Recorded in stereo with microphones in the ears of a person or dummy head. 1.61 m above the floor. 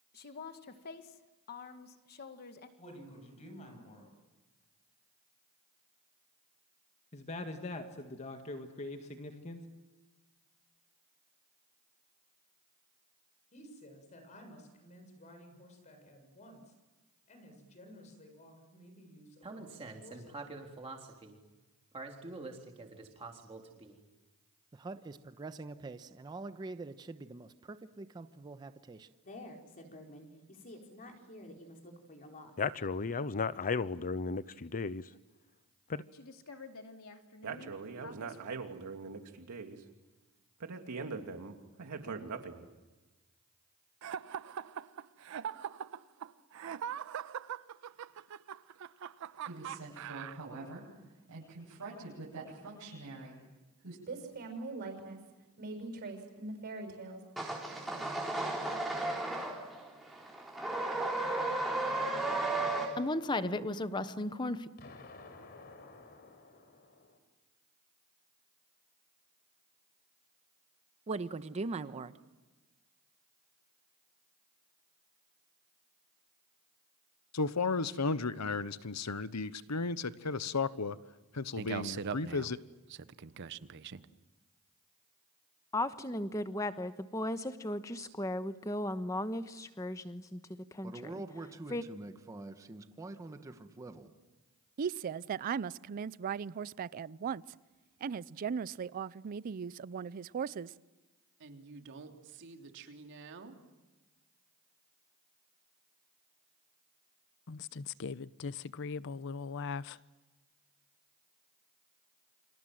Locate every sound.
0.1 s a woman speaking: 50° left (ahead or behind), 2.0 m
2.8 s a woman speaking: 30° left (ahead or behind), 9 m
7.1 s a man speaking: 35° left (ahead or behind), 1.9 m
13.5 s a woman speaking: 35° left (ahead or behind), 7 m
19.4 s a man speaking: 20° right (ahead or behind), 3.5 m
24.7 s a man speaking: 25° right (ahead or behind), 1.1 m
29.2 s a woman speaking: 40° left (ahead or behind), 4.5 m
32.6 s a man speaking: 40° left (ahead or behind), 0.7 m
36.1 s a woman speaking: 80° left, 3 m
37.4 s a man speaking: 70° right (ahead or behind), 3 m
44.0 s laughter: 70° right (ahead or behind), 1.1 m
49.5 s a woman speaking: 85° right, 10 m
54.1 s a woman speaking: 50° right (ahead or behind), 6.5 m
57.4 s sawing: centre (ahead or behind), 4 m
63.0 s a woman speaking: 20° left (ahead or behind), 1.2 m
64.8 s an explosion: 50° left (ahead or behind), 3.5 m
71.1 s a woman speaking: 30° right (ahead or behind), 1.1 m
77.3 s a man speaking: 80° left, 1.1 m
81.6 s a man speaking: 60° right (ahead or behind), 1.3 m
85.7 s a woman speaking: 20° left (ahead or behind), 1.1 m
90.8 s a man speaking: 20° right (ahead or behind), 2.0 m
94.8 s a woman speaking: 45° right (ahead or behind), 0.7 m
101.4 s a woman speaking: 65° right (ahead or behind), 3.5 m
107.5 s a woman speaking: 65° left (ahead or behind), 0.7 m